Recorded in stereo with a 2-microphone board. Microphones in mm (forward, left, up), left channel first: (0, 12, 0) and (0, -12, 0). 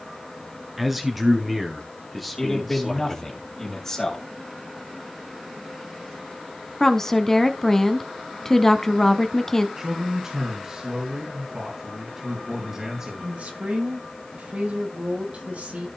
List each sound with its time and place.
0.8 s a man speaking: 5° right (ahead or behind), 1.8 m; by 3.3 s 5° left (ahead or behind), 3.5 m
2.4 s a man speaking: 20° left (ahead or behind), 4.5 m
6.8 s a woman speaking: 15° left (ahead or behind), 1.0 m
9.8 s a man speaking: 25° right (ahead or behind), 3.5 m
13.2 s a woman speaking: 75° right (ahead or behind), 4 m